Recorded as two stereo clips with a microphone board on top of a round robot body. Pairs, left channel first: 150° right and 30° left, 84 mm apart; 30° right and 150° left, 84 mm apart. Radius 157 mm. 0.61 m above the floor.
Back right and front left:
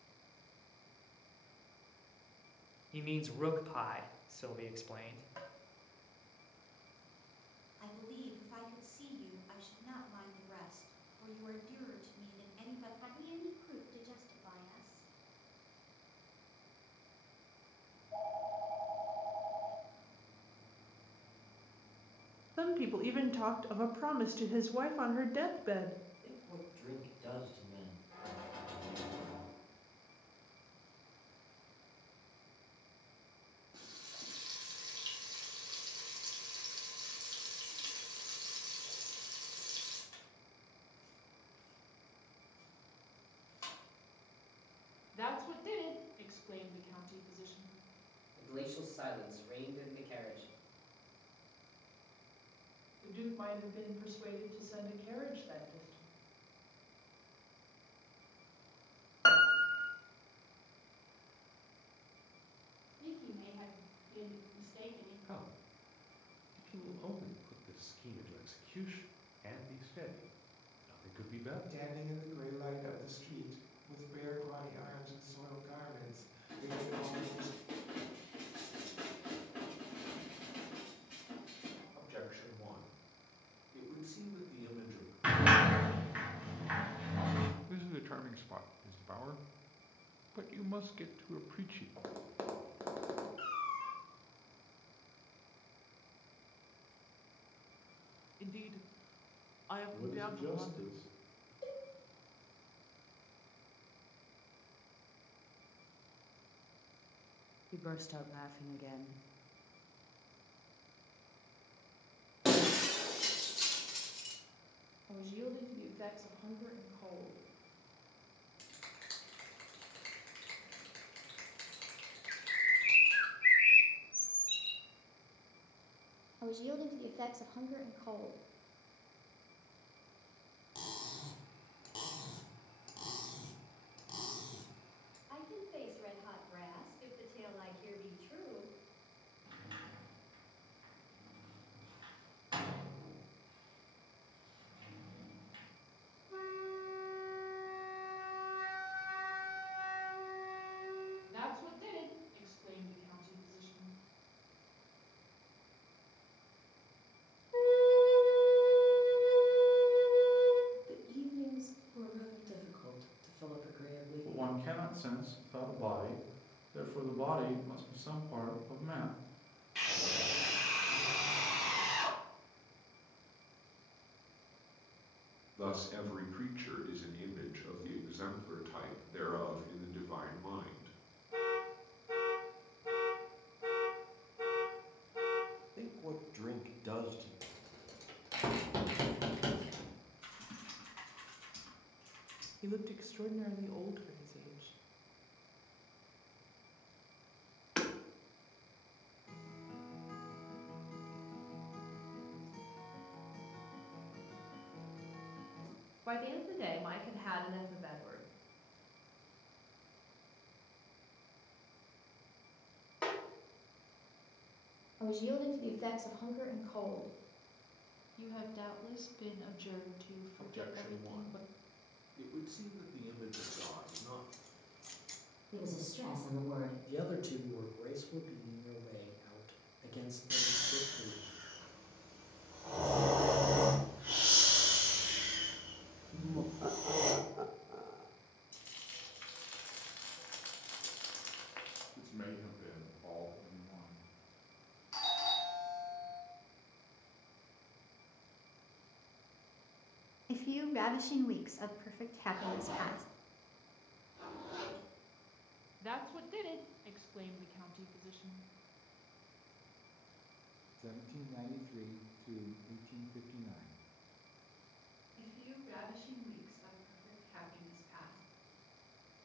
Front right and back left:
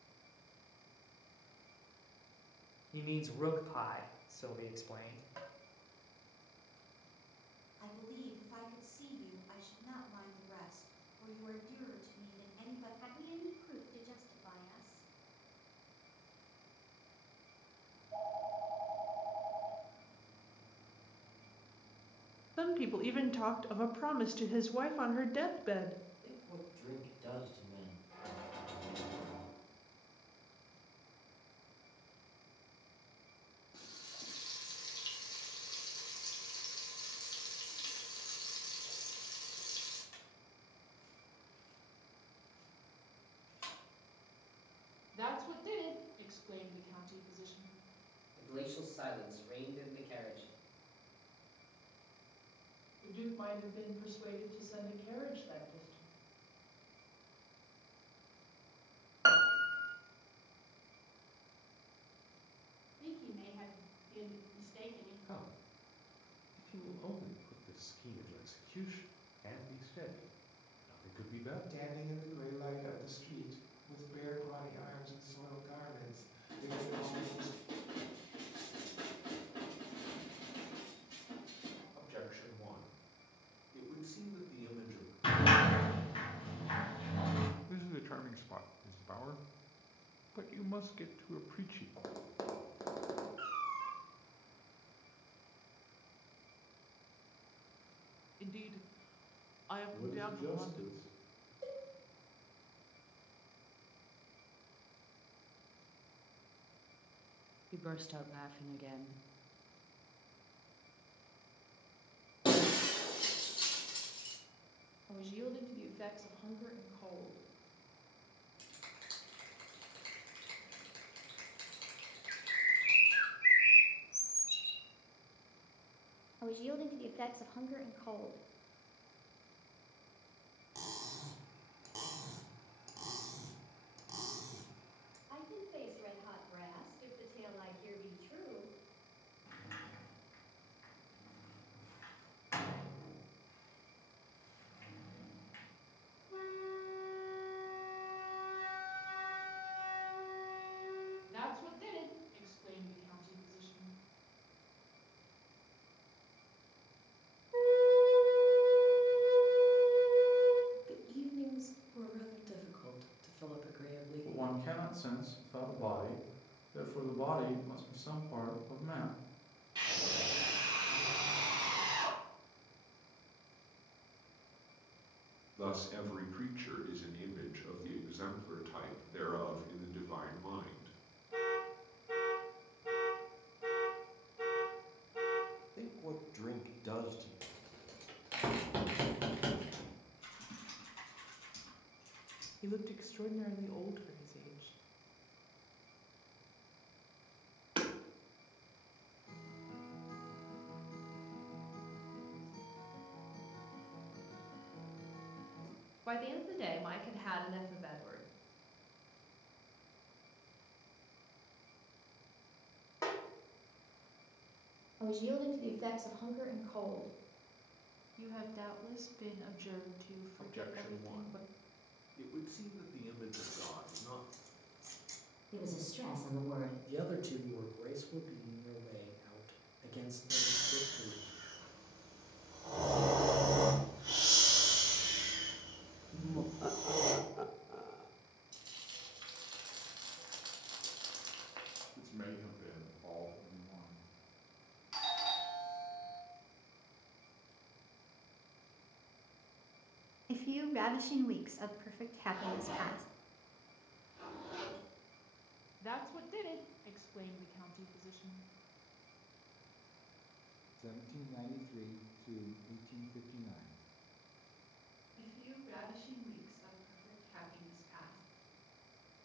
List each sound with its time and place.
2.9 s a man speaking: 65° right, 0.8 m
5.4 s tapping: 90° left, 0.5 m
7.8 s a woman speaking: 70° right, 1.6 m
13.0 s a woman speaking: 25° left, 1.4 m
17.9 s a phone ringing: 90° left, 1.5 m
22.6 s a woman speaking: 35° left, 0.6 m
26.2 s a man speaking: 105° left, 2.5 m
28.1 s knocking: 60° left, 2 m
33.7 s frying: straight ahead, 1.2 m
40.1 s a squeak: 95° right, 1.7 m
45.1 s a woman speaking: 160° left, 1.3 m
48.4 s a man speaking: 80° left, 2.5 m
53.0 s a woman speaking: 35° right, 2.5 m
59.2 s a piano: 175° right, 0.9 m
63.0 s a woman speaking: 55° left, 1.8 m
65.2 s a man speaking: 35° right, 0.8 m
71.7 s a woman speaking: 20° right, 1.6 m
76.5 s dishes clattering: 110° left, 2.5 m
82.0 s a man speaking: 90° left, 2.5 m
85.2 s a sliding door: 45° right, 0.9 m
87.7 s a man speaking: 10° right, 0.5 m
92.0 s tapping: 20° right, 0.8 m
93.4 s a cat meowing: 150° right, 0.7 m
98.4 s a woman speaking: 95° right, 0.6 m
99.9 s a man speaking: 75° right, 1.5 m
101.6 s a cowbell: 165° right, 1.2 m
107.7 s a woman speaking: 150° right, 0.6 m
112.5 s breaking glass: 55° right, 1.4 m
115.1 s a woman speaking: 55° left, 1.2 m
118.6 s a finger snap: 130° left, 2 m
122.3 s a bird: 80° right, 0.9 m
126.4 s a woman speaking: 35° left, 0.7 m
130.8 s cutlery clinking: 155° right, 0.9 m
135.3 s a woman speaking: 110° left, 3 m
139.5 s a sliding door: 30° left, 0.7 m
146.3 s a flute: 40° right, 2.5 m
151.3 s a woman speaking: 50° left, 2.0 m
157.5 s a flute: 170° right, 0.7 m
160.7 s a woman speaking: 60° left, 1.3 m
164.2 s a man speaking: 20° right, 1.2 m
169.8 s a scream: 120° left, 1.8 m
175.6 s a man speaking: 90° left, 1.5 m
181.3 s an alarm: 85° left, 2.5 m
185.8 s a man speaking: 5° right, 1.0 m
187.4 s a rattle: 80° left, 0.9 m
190.2 s typing on a keyboard: 40° right, 1.0 m
192.6 s a woman speaking: 5° left, 0.7 m
197.8 s hammering: 130° left, 0.8 m
199.3 s a guitar: 65° right, 0.7 m
206.1 s a woman speaking: 70° left, 1.0 m
213.0 s a snare drum: 75° right, 1.6 m
215.0 s a woman speaking: straight behind, 1.2 m
218.2 s a woman speaking: 160° right, 0.9 m
220.4 s a man speaking: 35° left, 0.9 m
223.3 s scissors: 130° left, 1.2 m
225.5 s a woman speaking: 65° left, 1.2 m
226.9 s a man speaking: 175° right, 0.8 m
230.3 s snoring: 100° left, 0.5 m
236.1 s laughter: 60° left, 0.6 m
238.5 s frying: 145° left, 1.0 m
242.0 s a man speaking: straight behind, 1.0 m
244.9 s a doorbell: 125° right, 2 m
250.3 s a woman speaking: 175° right, 0.7 m
252.3 s a zipper: 65° left, 2.5 m
255.8 s a woman speaking: 25° right, 0.5 m
260.8 s a man speaking: 10° right, 0.6 m
265.2 s a woman speaking: 90° left, 2.5 m